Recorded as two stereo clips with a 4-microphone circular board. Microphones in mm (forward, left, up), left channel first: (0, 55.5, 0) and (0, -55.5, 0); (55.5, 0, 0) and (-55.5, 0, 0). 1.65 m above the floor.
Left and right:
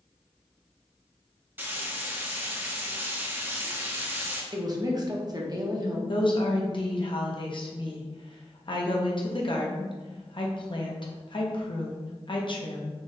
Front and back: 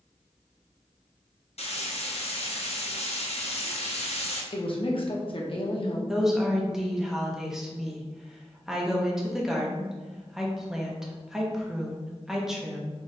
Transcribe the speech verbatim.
Those are indeed holidays to me. I go into the garden, I plant, I prune, I trim.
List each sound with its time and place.
1.6 s frying: 20° right, 0.7 m
4.5 s a woman speaking: 35° right, 0.8 m
6.1 s a woman speaking: 95° left, 0.8 m